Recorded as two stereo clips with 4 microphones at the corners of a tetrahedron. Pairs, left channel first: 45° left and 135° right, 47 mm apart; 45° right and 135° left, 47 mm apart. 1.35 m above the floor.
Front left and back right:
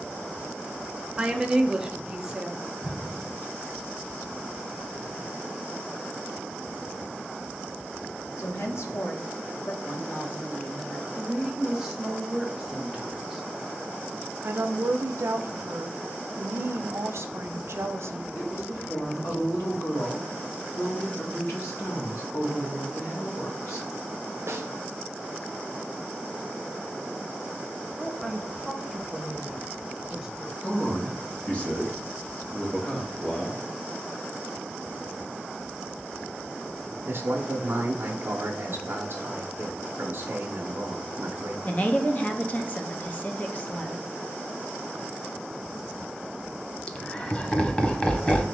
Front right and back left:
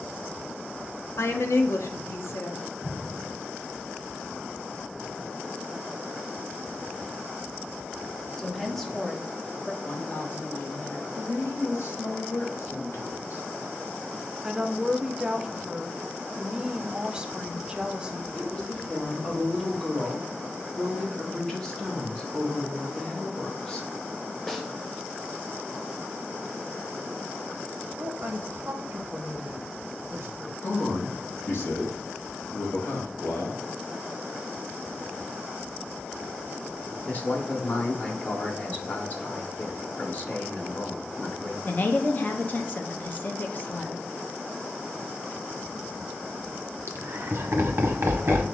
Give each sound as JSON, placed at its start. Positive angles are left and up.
{"t": 1.2, "sound": "a woman speaking", "azimuth_deg": -60, "distance_m": 0.7}
{"t": 2.8, "sound": "an explosion", "azimuth_deg": 35, "distance_m": 1.7}
{"t": 8.4, "sound": "a woman speaking", "azimuth_deg": 40, "distance_m": 0.8}
{"t": 9.8, "sound": "a woman speaking", "azimuth_deg": -5, "distance_m": 1.1}
{"t": 11.2, "sound": "a woman speaking", "azimuth_deg": -50, "distance_m": 1.5}
{"t": 14.4, "sound": "a woman speaking", "azimuth_deg": -150, "distance_m": 0.6}
{"t": 18.4, "sound": "a woman speaking", "azimuth_deg": 30, "distance_m": 1.5}
{"t": 24.5, "sound": "a snare drum", "azimuth_deg": -125, "distance_m": 0.8}
{"t": 28.0, "sound": "a woman speaking", "azimuth_deg": 135, "distance_m": 0.6}
{"t": 30.6, "sound": "a man speaking", "azimuth_deg": -20, "distance_m": 1.4}
{"t": 37.0, "sound": "a man speaking", "azimuth_deg": -100, "distance_m": 0.8}
{"t": 41.6, "sound": "a woman speaking", "azimuth_deg": -5, "distance_m": 0.7}
{"t": 46.9, "sound": "laughter", "azimuth_deg": 105, "distance_m": 0.8}